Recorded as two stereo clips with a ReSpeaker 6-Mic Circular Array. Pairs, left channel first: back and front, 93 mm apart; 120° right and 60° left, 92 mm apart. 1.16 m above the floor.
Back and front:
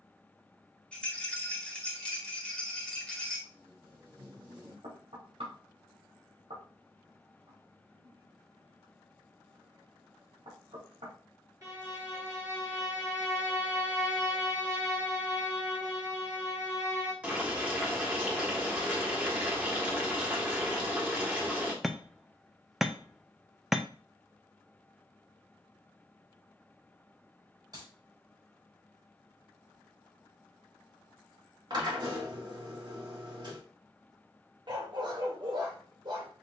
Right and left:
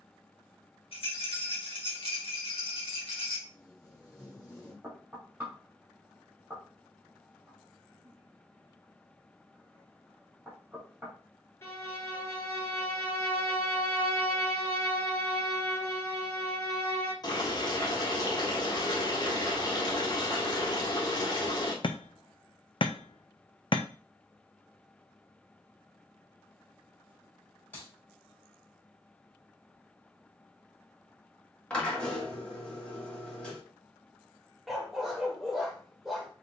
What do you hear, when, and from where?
0.9 s a rattle: 100° right, 1.7 m
3.5 s tape being pulled: 10° right, 3.5 m
4.8 s knocking: 10° right, 3 m
11.6 s a violin: 55° right, 2.5 m
17.2 s boiling: 75° right, 1.7 m
21.8 s hammering: 85° right, 0.5 m
27.7 s a clap: 45° right, 3 m
31.7 s a drill: 40° right, 1.9 m
34.7 s a dog barking: 25° right, 1.3 m